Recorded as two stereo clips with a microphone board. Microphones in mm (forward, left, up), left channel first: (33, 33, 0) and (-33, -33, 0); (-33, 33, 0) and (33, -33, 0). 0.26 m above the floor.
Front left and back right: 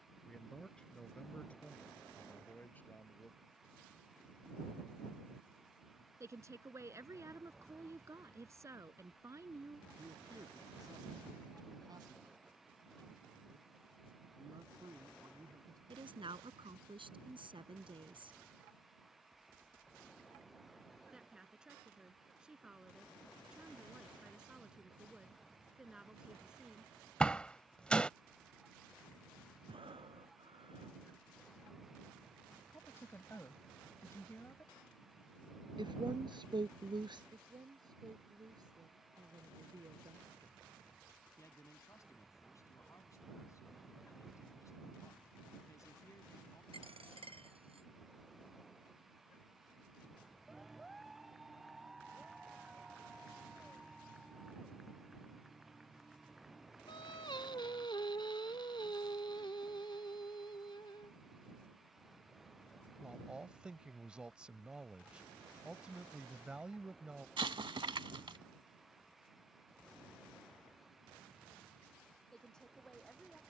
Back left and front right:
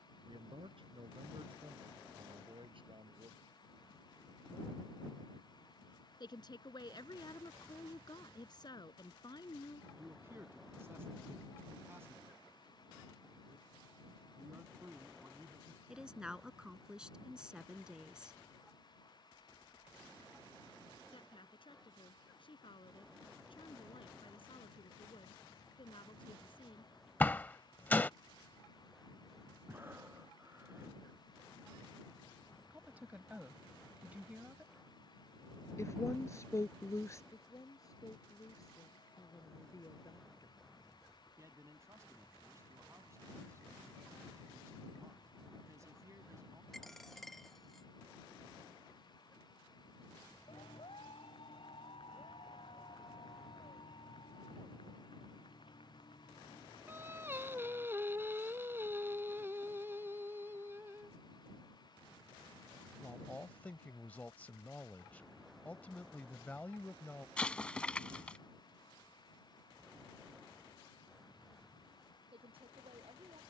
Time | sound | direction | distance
0.2 | a man speaking | 40° right | ?
6.2 | a woman speaking | 170° left | ?
10.0 | a man speaking | 105° right | ?
15.9 | a woman speaking | 125° right | ?
21.1 | a woman speaking | 145° left | ?
27.2 | a door slam | 105° left | ?
29.7 | breathing | 110° right | ?
32.7 | a woman speaking | 15° left | ?
35.8 | a woman speaking | 170° right | ?
37.3 | a woman speaking | straight behind | ?
41.4 | a man speaking | straight ahead | ?
46.7 | a dropped coin | 140° right | ?
50.5 | a clap | 135° left | ?
56.9 | singing | 20° left | ?
63.0 | a man speaking | 165° left | ?
67.4 | an explosion | 150° right | ?
72.3 | a woman speaking | 40° right | ?